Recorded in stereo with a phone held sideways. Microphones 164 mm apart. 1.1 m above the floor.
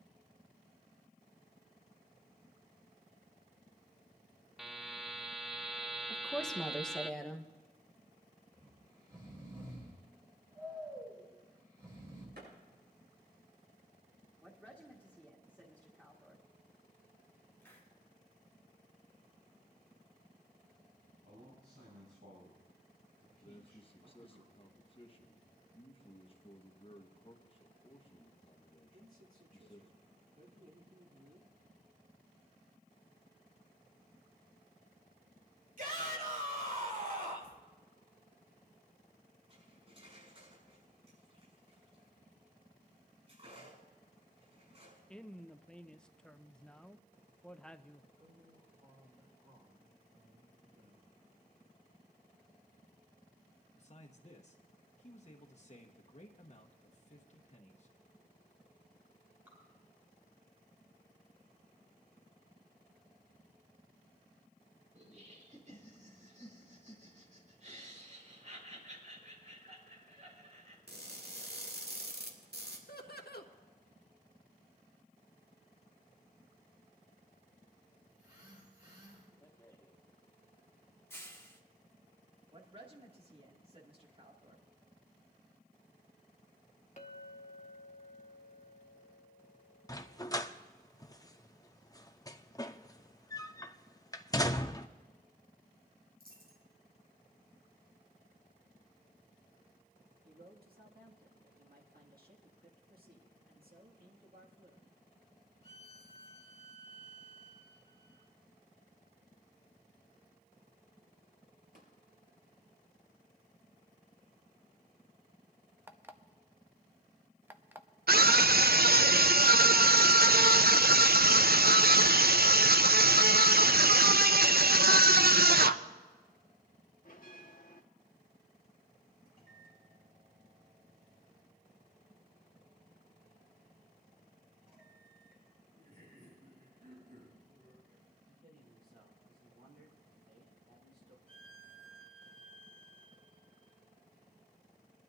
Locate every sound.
4.6 s a buzzer: centre (ahead or behind), 0.8 m
6.1 s a woman speaking: 5° left (ahead or behind), 1.0 m
8.5 s snoring: 25° right (ahead or behind), 4 m
12.4 s a clap: 90° right, 7.5 m
14.4 s a woman speaking: 5° right (ahead or behind), 1.6 m
17.6 s a hiss: 15° left (ahead or behind), 1.8 m
21.2 s a man speaking: 85° right, 5 m
23.4 s a man speaking: 35° left (ahead or behind), 1.3 m
28.9 s a man speaking: 60° right (ahead or behind), 2.5 m
35.8 s a shout: 60° right (ahead or behind), 3 m
39.5 s cutlery clinking: 40° right (ahead or behind), 7 m
45.1 s a woman speaking: 5° left (ahead or behind), 0.6 m
48.1 s a man speaking: 60° right (ahead or behind), 5 m
53.8 s a man speaking: 45° left (ahead or behind), 1.1 m
59.5 s dripping: 15° right (ahead or behind), 5.5 m
65.0 s laughter: 50° right (ahead or behind), 4.5 m
70.9 s crushing: 80° right, 2 m
72.9 s laughter: 75° left (ahead or behind), 1.5 m
78.1 s a phone buzzing: 25° right (ahead or behind), 7 m
79.4 s a rattle: 15° left (ahead or behind), 1.2 m
82.5 s a woman speaking: 35° right (ahead or behind), 2 m
87.0 s a clink: 45° left (ahead or behind), 1.2 m
89.9 s a dog barking: 20° left (ahead or behind), 0.6 m
96.2 s a dropped coin: 70° right (ahead or behind), 3.5 m
100.2 s a man speaking: 65° right (ahead or behind), 2.0 m
105.6 s a violin: 35° left (ahead or behind), 1.4 m
111.8 s tapping: 60° right (ahead or behind), 3.5 m
115.9 s an alarm clock: 15° right (ahead or behind), 0.6 m
118.1 s a scream: 70° right (ahead or behind), 0.7 m
127.0 s a bell: 55° left (ahead or behind), 1.4 m
129.2 s a microwave: 35° right (ahead or behind), 6 m
135.7 s laughter: 50° right (ahead or behind), 7.5 m
138.3 s a man speaking: 75° right (ahead or behind), 4 m
141.3 s a violin: 15° right (ahead or behind), 4 m